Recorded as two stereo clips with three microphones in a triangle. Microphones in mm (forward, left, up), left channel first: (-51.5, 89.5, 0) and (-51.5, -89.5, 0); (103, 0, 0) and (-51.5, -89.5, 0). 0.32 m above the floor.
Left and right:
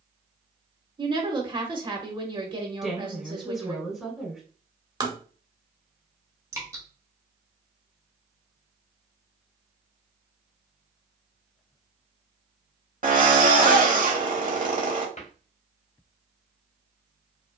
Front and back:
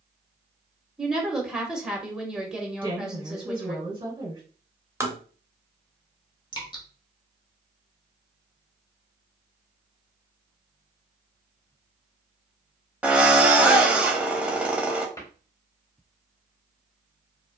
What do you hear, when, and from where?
1.0 s a woman speaking: 70° right, 1.0 m
2.8 s a woman speaking: straight behind, 1.1 m
5.0 s tapping: 100° right, 0.7 m
6.5 s dripping: 25° right, 1.1 m
13.0 s a drill: 70° right, 0.8 m
15.2 s a cupboard door: 90° left, 0.7 m